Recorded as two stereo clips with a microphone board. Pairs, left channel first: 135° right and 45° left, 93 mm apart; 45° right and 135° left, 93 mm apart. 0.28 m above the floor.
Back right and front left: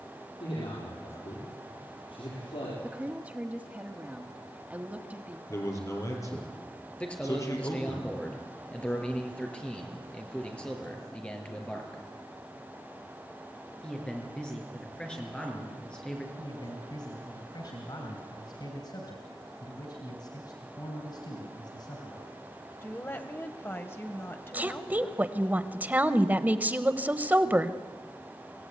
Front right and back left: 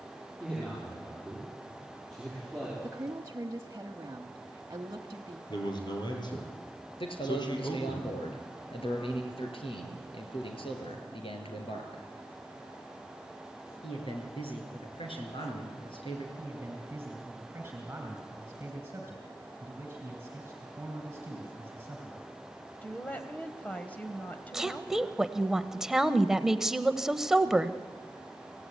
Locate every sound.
0.4 s a man speaking: 130° right, 8.5 m
2.8 s a woman speaking: 105° left, 1.1 m
5.5 s a man speaking: 80° right, 5.5 m
7.0 s a man speaking: 60° right, 4 m
13.8 s a man speaking: 55° right, 5 m
16.4 s a man speaking: 160° right, 3 m
22.8 s a woman speaking: 100° right, 1.5 m
24.5 s a woman speaking: 60° left, 0.9 m